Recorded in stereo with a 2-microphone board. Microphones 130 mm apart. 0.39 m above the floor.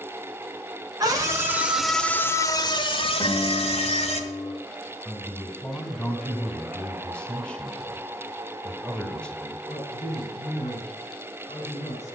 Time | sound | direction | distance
1.0 | a scream | 30° right (ahead or behind) | 1.5 m
3.2 | a guitar | 45° left (ahead or behind) | 1.6 m
5.0 | a man speaking | 10° left (ahead or behind) | 1.6 m
9.7 | a man speaking | 75° left (ahead or behind) | 3.5 m